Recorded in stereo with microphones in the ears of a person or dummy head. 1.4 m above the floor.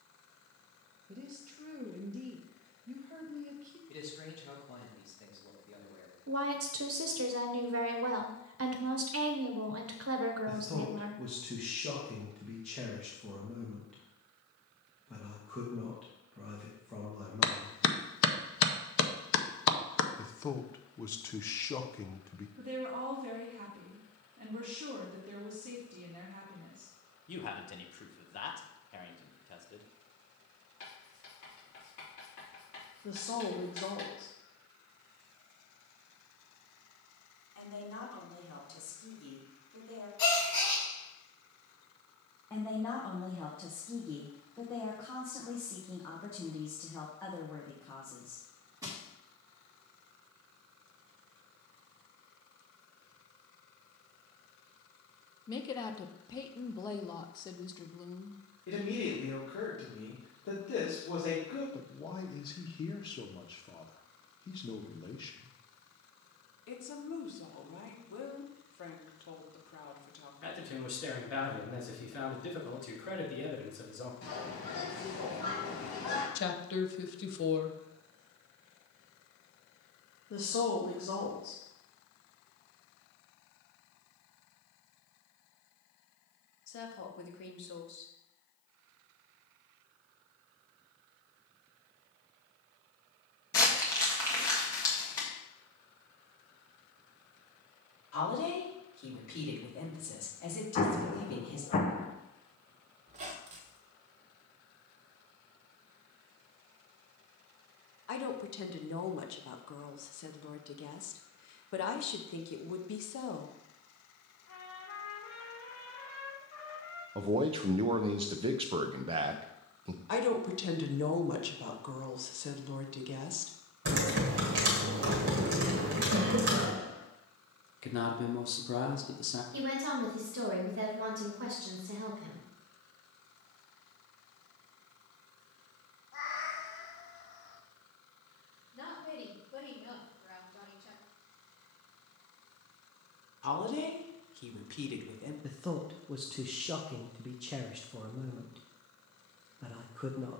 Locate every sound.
1.1 s a woman speaking: 45° right (ahead or behind), 1.0 m
3.9 s a man speaking: 40° left (ahead or behind), 1.8 m
6.3 s a woman speaking: 80° right, 1.0 m
10.5 s a man speaking: 5° left (ahead or behind), 1.4 m
17.4 s a clap: 70° left (ahead or behind), 0.6 m
20.2 s a man speaking: 20° left (ahead or behind), 0.6 m
22.6 s a woman speaking: 40° right (ahead or behind), 1.3 m
27.3 s a man speaking: 40° left (ahead or behind), 1.1 m
30.8 s writing: 45° left (ahead or behind), 3.5 m
33.0 s a woman speaking: 50° left (ahead or behind), 1.0 m
37.5 s a woman speaking: 70° left (ahead or behind), 4 m
40.2 s a gasp: 35° left (ahead or behind), 3.5 m
42.5 s a woman speaking: 15° left (ahead or behind), 1.4 m
48.8 s crushing: 15° right (ahead or behind), 1.5 m
55.5 s a woman speaking: 20° left (ahead or behind), 0.7 m
58.7 s a man speaking: 70° left (ahead or behind), 1.8 m
61.7 s a man speaking: 20° left (ahead or behind), 0.7 m
66.7 s a woman speaking: 70° left (ahead or behind), 1.5 m
70.4 s a man speaking: 75° left (ahead or behind), 4 m
74.2 s a bird: 65° left (ahead or behind), 4 m
76.3 s a woman speaking: 60° left (ahead or behind), 1.2 m
80.3 s a woman speaking: 55° left (ahead or behind), 1.4 m
86.7 s a woman speaking: 60° left (ahead or behind), 1.5 m
93.5 s crumpling: 20° left (ahead or behind), 1.7 m
98.1 s a woman speaking: 55° left (ahead or behind), 3.5 m
100.8 s an explosion: 40° left (ahead or behind), 1.0 m
103.1 s a squeak: 45° right (ahead or behind), 0.7 m
108.1 s a woman speaking: 70° left (ahead or behind), 0.9 m
114.5 s a trumpet: 55° left (ahead or behind), 3.5 m
117.2 s a man speaking: 25° right (ahead or behind), 0.5 m
120.1 s a woman speaking: 70° left (ahead or behind), 1.2 m
123.8 s typing on a keyboard: 65° right (ahead or behind), 1.4 m
127.8 s a man speaking: 65° left (ahead or behind), 1.0 m
129.5 s a woman speaking: 60° right (ahead or behind), 1.4 m
136.1 s a cat meowing: 55° left (ahead or behind), 1.4 m
138.7 s a woman speaking: 55° left (ahead or behind), 3.5 m
143.4 s a woman speaking: 80° left, 1.3 m
145.4 s a man speaking: 5° right (ahead or behind), 0.7 m